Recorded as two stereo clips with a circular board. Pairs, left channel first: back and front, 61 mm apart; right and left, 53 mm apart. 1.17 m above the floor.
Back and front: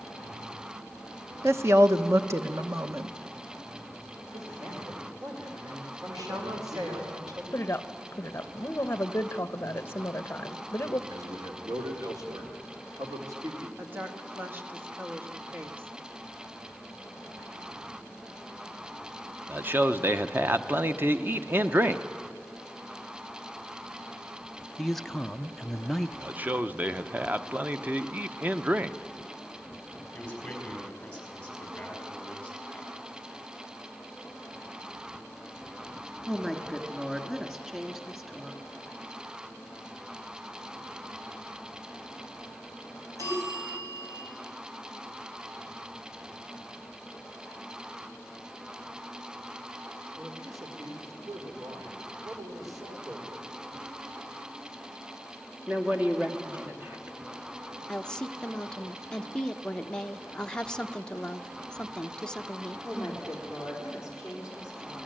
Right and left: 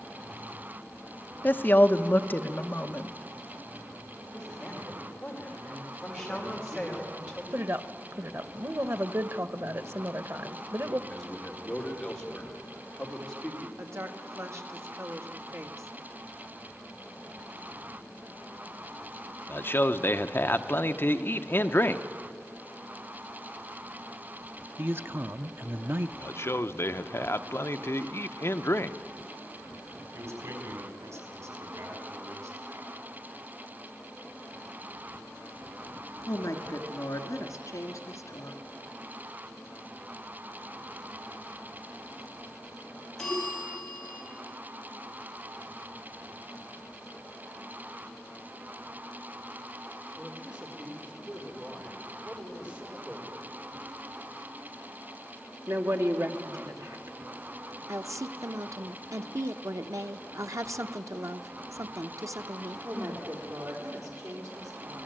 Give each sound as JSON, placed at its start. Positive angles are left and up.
{"t": 1.4, "sound": "a woman speaking", "azimuth_deg": -35, "distance_m": 0.9}
{"t": 4.3, "sound": "a man speaking", "azimuth_deg": -15, "distance_m": 3.0}
{"t": 6.1, "sound": "a woman speaking", "azimuth_deg": -5, "distance_m": 5.0}
{"t": 7.5, "sound": "a woman speaking", "azimuth_deg": 130, "distance_m": 0.9}
{"t": 11.1, "sound": "a man speaking", "azimuth_deg": -5, "distance_m": 3.0}
{"t": 13.8, "sound": "a woman speaking", "azimuth_deg": 55, "distance_m": 1.7}
{"t": 19.5, "sound": "a man speaking", "azimuth_deg": -50, "distance_m": 0.8}
{"t": 24.8, "sound": "a man speaking", "azimuth_deg": 95, "distance_m": 0.5}
{"t": 26.2, "sound": "a man speaking", "azimuth_deg": -60, "distance_m": 0.7}
{"t": 30.1, "sound": "a man speaking", "azimuth_deg": 105, "distance_m": 5.5}
{"t": 36.3, "sound": "a woman speaking", "azimuth_deg": -80, "distance_m": 2.5}
{"t": 43.2, "sound": "a bell", "azimuth_deg": -10, "distance_m": 6.0}
{"t": 50.2, "sound": "a man speaking", "azimuth_deg": 20, "distance_m": 3.5}
{"t": 55.7, "sound": "a woman speaking", "azimuth_deg": 70, "distance_m": 2.5}
{"t": 57.9, "sound": "a woman speaking", "azimuth_deg": 105, "distance_m": 0.8}
{"t": 62.8, "sound": "a woman speaking", "azimuth_deg": 75, "distance_m": 4.0}